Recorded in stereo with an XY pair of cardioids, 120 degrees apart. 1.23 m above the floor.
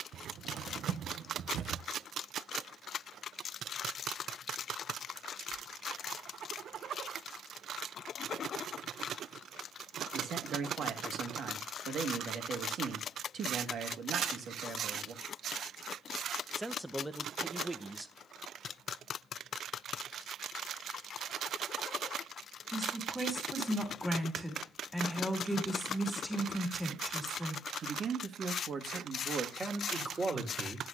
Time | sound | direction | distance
0.1 | a cupboard door | 55° right | 0.5 m
5.5 | a whoosh | straight ahead | 1.5 m
10.1 | a man speaking | 50° right | 1.6 m
14.1 | dishes clattering | 55° right | 1.0 m
16.5 | a man speaking | straight ahead | 0.7 m
22.7 | a woman speaking | straight ahead | 2.5 m
27.8 | a man speaking | 40° right | 1.4 m
29.6 | a man speaking | 20° right | 1.8 m